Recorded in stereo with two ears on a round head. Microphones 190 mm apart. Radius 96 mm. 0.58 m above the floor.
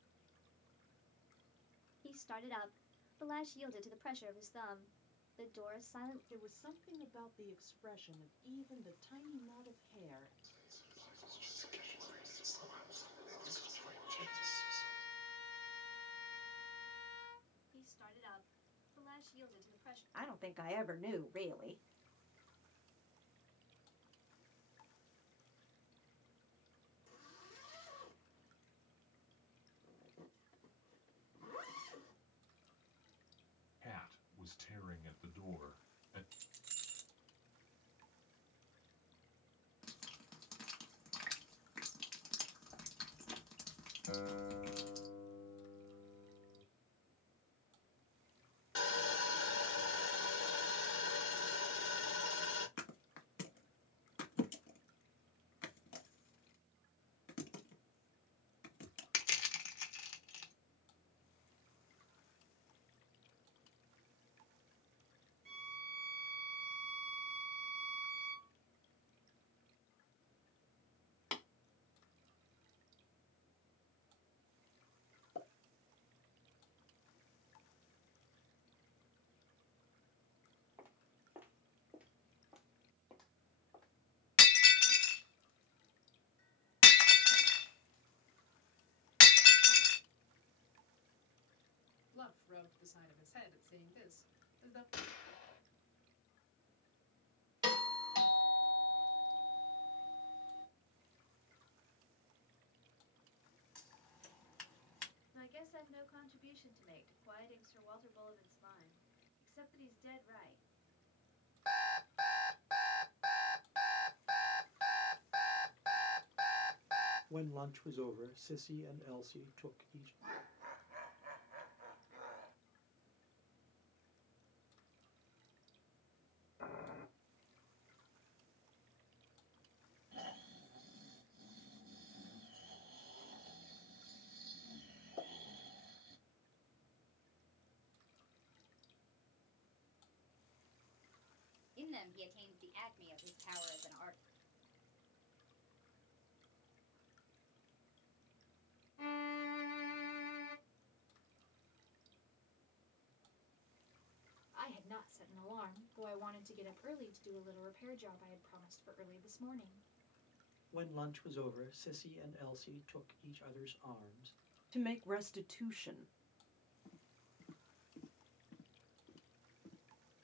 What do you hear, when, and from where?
2.0 s a woman speaking: 5° left (ahead or behind), 0.6 m
6.3 s a woman speaking: 5° left (ahead or behind), 0.8 m
10.4 s whispering: 15° right (ahead or behind), 0.8 m
14.1 s a trumpet: 65° left (ahead or behind), 1.5 m
17.7 s a woman speaking: 55° left (ahead or behind), 1.6 m
20.1 s a woman speaking: 5° right (ahead or behind), 0.7 m
27.1 s a zipper: 25° left (ahead or behind), 1.3 m
33.8 s a man speaking: 20° left (ahead or behind), 1.6 m
36.3 s keys jangling: 50° right (ahead or behind), 0.6 m
39.8 s dripping: centre (ahead or behind), 1.0 m
44.1 s a guitar: 70° left (ahead or behind), 1.5 m
48.8 s sawing: 65° left (ahead or behind), 1.0 m
52.8 s a thud: 60° left (ahead or behind), 0.8 m
59.1 s crushing: 65° left (ahead or behind), 1.0 m
65.5 s a violin: 30° right (ahead or behind), 0.7 m
71.3 s tapping: 5° left (ahead or behind), 1.1 m
75.3 s a pop: 30° left (ahead or behind), 1.2 m
80.8 s footsteps: 10° right (ahead or behind), 0.8 m; by 83.9 s 5° left (ahead or behind), 1.2 m
84.4 s breaking glass: 65° left (ahead or behind), 1.3 m
92.1 s a woman speaking: 50° left (ahead or behind), 1.7 m
94.9 s a gunshot: 65° left (ahead or behind), 1.2 m
97.6 s a doorbell: 20° right (ahead or behind), 1.2 m
103.8 s scissors: centre (ahead or behind), 1.5 m
105.3 s a woman speaking: 50° left (ahead or behind), 1.6 m
111.7 s an alarm clock: 5° left (ahead or behind), 1.2 m
117.3 s a man speaking: 15° right (ahead or behind), 0.6 m
120.2 s laughter: 35° right (ahead or behind), 0.7 m
126.6 s boiling: 55° left (ahead or behind), 1.0 m
130.1 s snoring: 40° right (ahead or behind), 0.7 m
135.2 s a pop: 15° right (ahead or behind), 1.5 m
141.8 s a woman speaking: 30° right (ahead or behind), 0.8 m
143.2 s keys jangling: 20° right (ahead or behind), 0.6 m
149.0 s a violin: 60° left (ahead or behind), 0.8 m
154.5 s a woman speaking: 40° left (ahead or behind), 1.4 m
160.7 s a man speaking: 65° left (ahead or behind), 1.3 m
164.7 s a woman speaking: 5° right (ahead or behind), 0.6 m
166.8 s footsteps: 20° left (ahead or behind), 1.2 m; by 169.8 s 45° left (ahead or behind), 1.2 m